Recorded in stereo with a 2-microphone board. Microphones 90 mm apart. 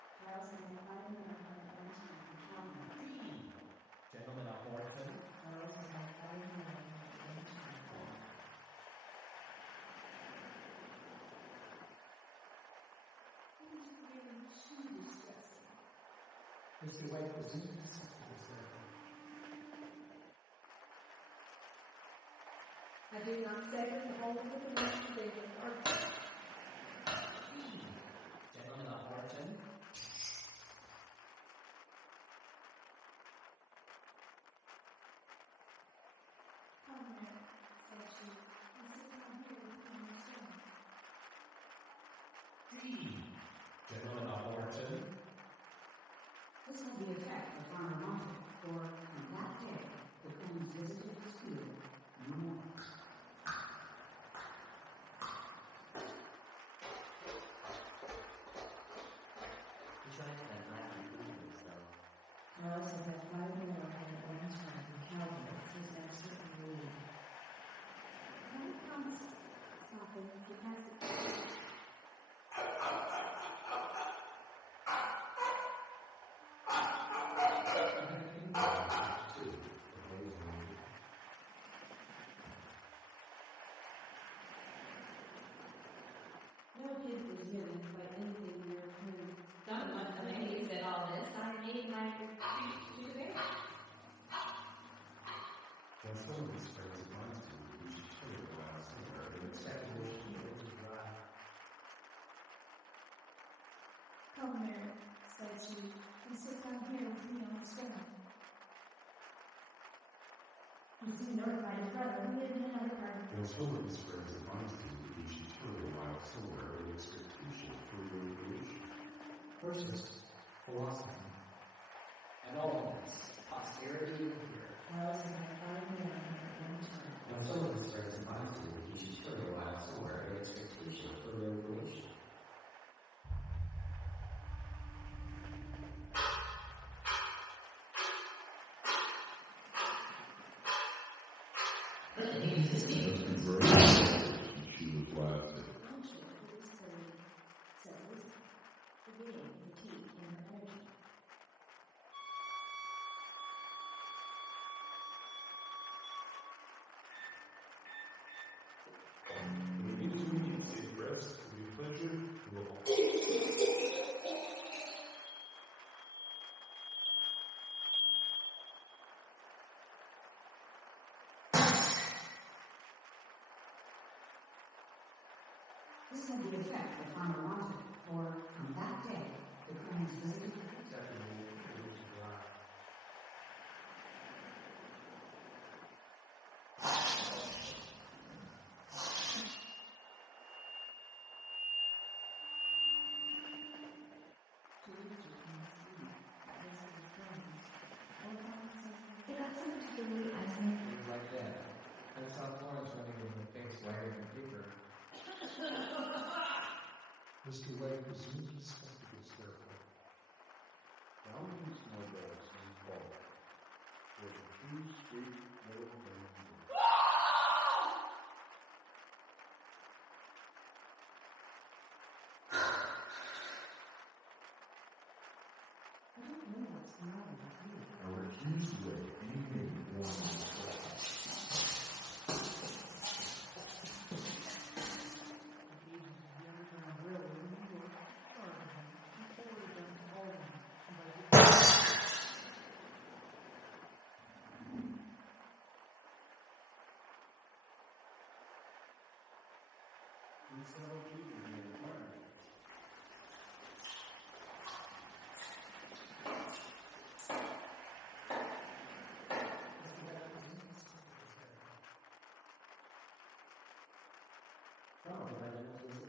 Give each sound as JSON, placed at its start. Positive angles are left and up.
{"t": 0.1, "sound": "a woman speaking", "side_deg": 65, "distance_m": 1.6}
{"t": 3.0, "sound": "a man speaking", "side_deg": -25, "distance_m": 0.5}
{"t": 5.4, "sound": "a woman speaking", "side_deg": 20, "distance_m": 1.6}
{"t": 7.9, "sound": "a piano", "side_deg": -25, "distance_m": 1.8}
{"t": 13.6, "sound": "a woman speaking", "side_deg": -55, "distance_m": 1.1}
{"t": 16.8, "sound": "a man speaking", "side_deg": 65, "distance_m": 1.7}
{"t": 23.1, "sound": "a woman speaking", "side_deg": 60, "distance_m": 1.0}
{"t": 24.8, "sound": "a clunk", "side_deg": -45, "distance_m": 0.8}
{"t": 27.4, "sound": "a man speaking", "side_deg": -35, "distance_m": 1.3}
{"t": 29.9, "sound": "keys jangling", "side_deg": -55, "distance_m": 0.9}
{"t": 36.8, "sound": "a woman speaking", "side_deg": 60, "distance_m": 1.1}
{"t": 42.7, "sound": "a man speaking", "side_deg": 25, "distance_m": 1.1}
{"t": 46.7, "sound": "a woman speaking", "side_deg": 60, "distance_m": 1.6}
{"t": 52.8, "sound": "a clap", "side_deg": -25, "distance_m": 0.9}
{"t": 56.8, "sound": "running footsteps", "side_deg": 10, "distance_m": 1.3}
{"t": 60.0, "sound": "a man speaking", "side_deg": -10, "distance_m": 0.7}
{"t": 62.5, "sound": "a woman speaking", "side_deg": 55, "distance_m": 1.3}
{"t": 68.5, "sound": "a woman speaking", "side_deg": -25, "distance_m": 0.6}
{"t": 71.0, "sound": "a gunshot", "side_deg": 55, "distance_m": 1.1}
{"t": 72.5, "sound": "a dog barking", "side_deg": 35, "distance_m": 0.7}
{"t": 78.0, "sound": "a man speaking", "side_deg": 70, "distance_m": 2.0}
{"t": 82.4, "sound": "a cupboard door", "side_deg": 5, "distance_m": 1.2}
{"t": 86.7, "sound": "a woman speaking", "side_deg": -45, "distance_m": 1.1}
{"t": 89.7, "sound": "a woman speaking", "side_deg": 10, "distance_m": 1.5}
{"t": 92.4, "sound": "ticking", "side_deg": 40, "distance_m": 1.3}
{"t": 96.0, "sound": "a man speaking", "side_deg": 30, "distance_m": 0.9}
{"t": 99.4, "sound": "a man speaking", "side_deg": 40, "distance_m": 0.8}
{"t": 104.3, "sound": "a woman speaking", "side_deg": 30, "distance_m": 0.9}
{"t": 111.0, "sound": "a woman speaking", "side_deg": -20, "distance_m": 0.9}
{"t": 113.3, "sound": "a man speaking", "side_deg": 40, "distance_m": 1.1}
{"t": 119.6, "sound": "a man speaking", "side_deg": -45, "distance_m": 1.1}
{"t": 122.4, "sound": "a man speaking", "side_deg": 55, "distance_m": 1.9}
{"t": 124.8, "sound": "a woman speaking", "side_deg": -40, "distance_m": 1.0}
{"t": 127.3, "sound": "a man speaking", "side_deg": 70, "distance_m": 2.0}
{"t": 133.2, "sound": "an explosion", "side_deg": 75, "distance_m": 1.7}
{"t": 136.1, "sound": "ticking", "side_deg": 20, "distance_m": 1.3}
{"t": 142.9, "sound": "a man speaking", "side_deg": -20, "distance_m": 0.6}
{"t": 145.8, "sound": "a woman speaking", "side_deg": 10, "distance_m": 0.8}
{"t": 152.1, "sound": "a flute", "side_deg": 60, "distance_m": 0.7}
{"t": 157.1, "sound": "a microwave", "side_deg": 25, "distance_m": 0.7}
{"t": 159.8, "sound": "a man speaking", "side_deg": 20, "distance_m": 0.8}
{"t": 162.8, "sound": "a splash", "side_deg": 65, "distance_m": 1.9}
{"t": 165.1, "sound": "an explosion", "side_deg": 50, "distance_m": 2.0}
{"t": 171.5, "sound": "breaking glass", "side_deg": -35, "distance_m": 0.8}
{"t": 176.1, "sound": "a woman speaking", "side_deg": -40, "distance_m": 1.3}
{"t": 180.6, "sound": "a man speaking", "side_deg": -15, "distance_m": 1.4}
{"t": 186.8, "sound": "breathing", "side_deg": -35, "distance_m": 0.5}
{"t": 189.5, "sound": "an explosion", "side_deg": 10, "distance_m": 0.8}
{"t": 194.8, "sound": "a woman speaking", "side_deg": 40, "distance_m": 1.5}
{"t": 199.3, "sound": "a woman speaking", "side_deg": -10, "distance_m": 1.1}
{"t": 200.8, "sound": "a man speaking", "side_deg": -10, "distance_m": 0.9}
{"t": 205.1, "sound": "a cough", "side_deg": 30, "distance_m": 1.4}
{"t": 207.4, "sound": "a man speaking", "side_deg": 0, "distance_m": 0.5}
{"t": 211.2, "sound": "a man speaking", "side_deg": -10, "distance_m": 0.7}
{"t": 216.7, "sound": "a scream", "side_deg": -15, "distance_m": 0.7}
{"t": 222.5, "sound": "breathing", "side_deg": -30, "distance_m": 1.1}
{"t": 226.2, "sound": "a woman speaking", "side_deg": 55, "distance_m": 1.2}
{"t": 228.0, "sound": "a man speaking", "side_deg": -25, "distance_m": 1.0}
{"t": 230.0, "sound": "running footsteps", "side_deg": 55, "distance_m": 2.0}
{"t": 235.7, "sound": "a woman speaking", "side_deg": -15, "distance_m": 0.5}
{"t": 241.3, "sound": "breaking glass", "side_deg": 25, "distance_m": 2.0}
{"t": 244.2, "sound": "a whoosh", "side_deg": 10, "distance_m": 0.8}
{"t": 250.5, "sound": "a man speaking", "side_deg": 5, "distance_m": 1.1}
{"t": 252.3, "sound": "chewing", "side_deg": 35, "distance_m": 1.3}
{"t": 256.2, "sound": "chopping", "side_deg": 70, "distance_m": 1.2}
{"t": 259.8, "sound": "a man speaking", "side_deg": -10, "distance_m": 1.9}
{"t": 265.0, "sound": "a man speaking", "side_deg": 45, "distance_m": 1.1}